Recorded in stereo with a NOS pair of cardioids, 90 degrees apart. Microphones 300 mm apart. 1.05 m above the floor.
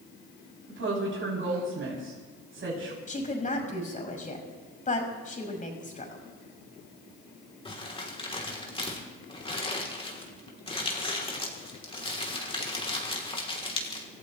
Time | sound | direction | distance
0.7 | a woman speaking | 40° right | 7 m
3.1 | a woman speaking | 25° left | 6 m
7.7 | crumpling | 20° left | 3 m